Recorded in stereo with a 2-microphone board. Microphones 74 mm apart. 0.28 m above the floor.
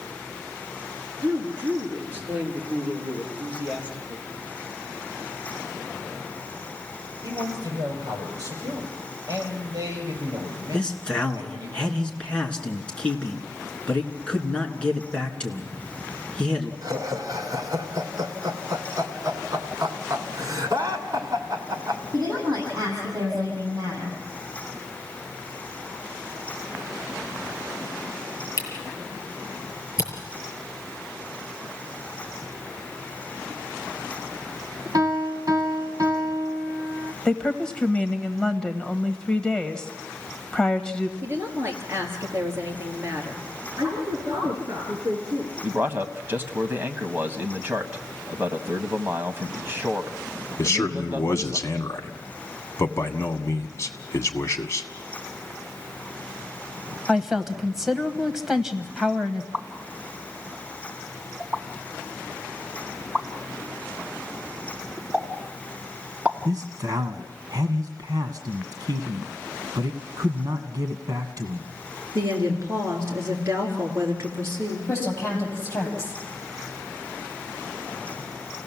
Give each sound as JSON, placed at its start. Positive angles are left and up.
{"t": 1.2, "sound": "a woman speaking", "side_deg": -30, "distance_m": 5.5}
{"t": 7.2, "sound": "a man speaking", "side_deg": -45, "distance_m": 8.0}
{"t": 10.7, "sound": "a man speaking", "side_deg": 15, "distance_m": 3.0}
{"t": 16.8, "sound": "laughter", "side_deg": -50, "distance_m": 2.5}
{"t": 22.1, "sound": "a woman speaking", "side_deg": -50, "distance_m": 10.0}
{"t": 28.6, "sound": "a camera shutter", "side_deg": 45, "distance_m": 5.5}
{"t": 34.9, "sound": "a piano", "side_deg": -55, "distance_m": 2.0}
{"t": 37.2, "sound": "a woman speaking", "side_deg": 10, "distance_m": 1.4}
{"t": 41.2, "sound": "a woman speaking", "side_deg": -30, "distance_m": 4.0}
{"t": 43.8, "sound": "a woman speaking", "side_deg": -55, "distance_m": 6.5}
{"t": 45.6, "sound": "a man speaking", "side_deg": -30, "distance_m": 1.5}
{"t": 50.6, "sound": "a man speaking", "side_deg": 45, "distance_m": 1.8}
{"t": 57.1, "sound": "a woman speaking", "side_deg": -5, "distance_m": 1.2}
{"t": 59.5, "sound": "a pop", "side_deg": -20, "distance_m": 1.5}
{"t": 66.5, "sound": "a man speaking", "side_deg": -60, "distance_m": 1.8}
{"t": 72.2, "sound": "a woman speaking", "side_deg": -35, "distance_m": 4.5}
{"t": 74.9, "sound": "a woman speaking", "side_deg": 35, "distance_m": 9.5}